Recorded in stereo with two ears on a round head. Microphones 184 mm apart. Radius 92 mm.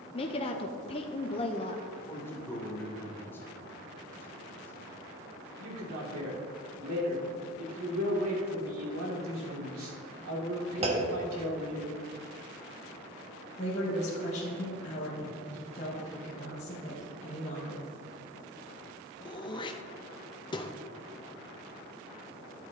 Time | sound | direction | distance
0.1 | a woman speaking | 25° left (ahead or behind) | 0.5 m
1.9 | a man speaking | 10° left (ahead or behind) | 2 m
5.6 | a man speaking | 75° right (ahead or behind) | 2 m
10.8 | a clunk | 30° right (ahead or behind) | 0.9 m
13.6 | a woman speaking | 30° left (ahead or behind) | 1.6 m
19.2 | throat clearing | 20° left (ahead or behind) | 0.5 m